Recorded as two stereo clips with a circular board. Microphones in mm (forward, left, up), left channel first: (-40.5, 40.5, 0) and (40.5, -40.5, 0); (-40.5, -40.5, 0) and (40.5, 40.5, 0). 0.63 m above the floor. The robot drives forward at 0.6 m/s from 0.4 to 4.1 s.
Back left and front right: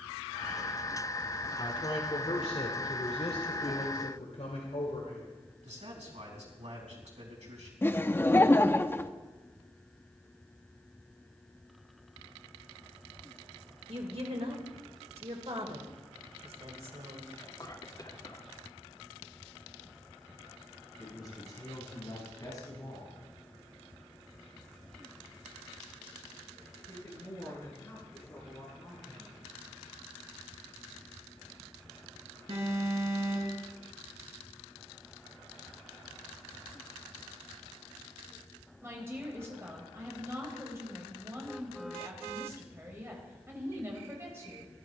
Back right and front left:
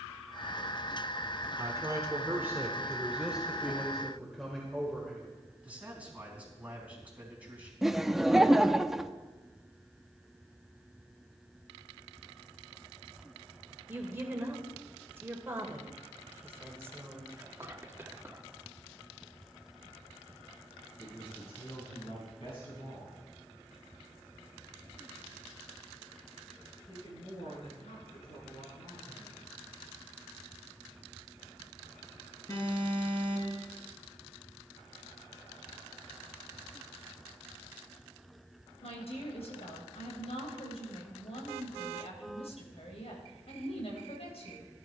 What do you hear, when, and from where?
1.6 s a man speaking: 95° left, 1.8 m; by 5.2 s 135° left, 2.5 m
5.6 s a man speaking: 35° right, 4.5 m
7.8 s laughter: 125° left, 0.7 m
13.9 s a woman speaking: 25° right, 2.5 m
17.3 s whispering: 105° left, 1.4 m
21.0 s a man speaking: 170° right, 6.5 m
26.9 s a woman speaking: 160° right, 7.5 m
32.5 s an alarm: 80° right, 7 m
38.8 s a woman speaking: 115° right, 4 m